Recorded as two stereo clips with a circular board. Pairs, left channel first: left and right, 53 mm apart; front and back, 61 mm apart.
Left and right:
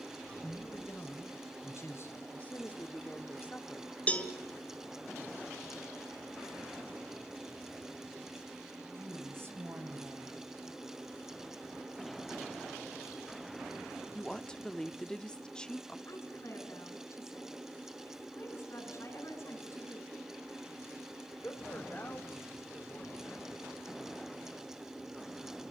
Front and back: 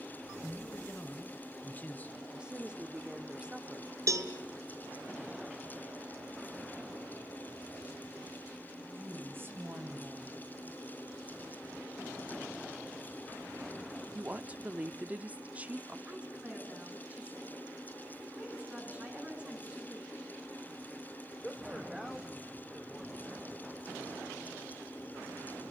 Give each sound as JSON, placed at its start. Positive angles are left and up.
{"t": 0.4, "sound": "a man speaking", "azimuth_deg": 60, "distance_m": 4.0}
{"t": 2.3, "sound": "a woman speaking", "azimuth_deg": 115, "distance_m": 1.2}
{"t": 4.1, "sound": "a cowbell", "azimuth_deg": 150, "distance_m": 1.9}
{"t": 8.9, "sound": "a woman speaking", "azimuth_deg": -130, "distance_m": 3.5}
{"t": 14.1, "sound": "a woman speaking", "azimuth_deg": 145, "distance_m": 0.8}
{"t": 16.1, "sound": "a woman speaking", "azimuth_deg": 110, "distance_m": 7.0}
{"t": 21.4, "sound": "a man speaking", "azimuth_deg": 100, "distance_m": 1.8}